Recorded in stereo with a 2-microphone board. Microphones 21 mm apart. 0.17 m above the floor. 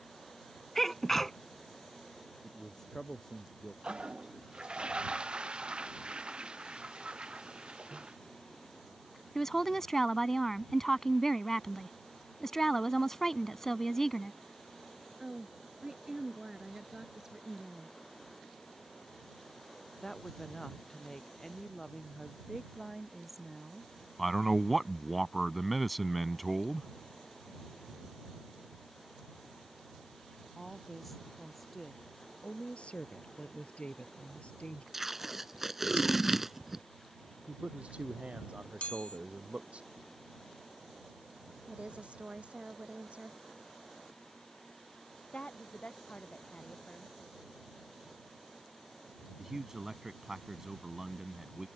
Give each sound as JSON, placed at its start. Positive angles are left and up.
{"t": 0.8, "sound": "a sneeze", "side_deg": 10}
{"t": 2.4, "sound": "a man speaking", "side_deg": 30}
{"t": 3.8, "sound": "a toilet flushing", "side_deg": -50}
{"t": 9.3, "sound": "a woman speaking", "side_deg": 20}
{"t": 15.2, "sound": "a woman speaking", "side_deg": -25}
{"t": 20.0, "sound": "a woman speaking", "side_deg": 25}
{"t": 22.5, "sound": "a woman speaking", "side_deg": -10}
{"t": 24.2, "sound": "a man speaking", "side_deg": 5}
{"t": 30.6, "sound": "a woman speaking", "side_deg": 10}
{"t": 32.4, "sound": "a woman speaking", "side_deg": 70}
{"t": 34.9, "sound": "tape being pulled", "side_deg": -10}
{"t": 37.5, "sound": "a man speaking", "side_deg": -70}
{"t": 38.8, "sound": "a chime", "side_deg": 90}
{"t": 41.7, "sound": "a woman speaking", "side_deg": -75}
{"t": 45.3, "sound": "a woman speaking", "side_deg": 70}
{"t": 49.4, "sound": "a man speaking", "side_deg": -25}